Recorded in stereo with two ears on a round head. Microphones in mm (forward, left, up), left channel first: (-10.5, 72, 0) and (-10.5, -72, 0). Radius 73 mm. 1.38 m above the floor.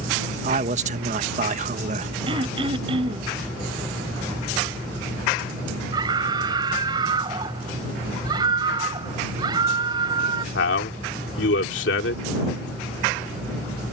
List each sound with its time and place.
0.4 s a man speaking: 50° right (ahead or behind)
2.3 s throat clearing: 30° right (ahead or behind)
5.9 s a scream: 25° right (ahead or behind)
10.6 s a man speaking: 80° left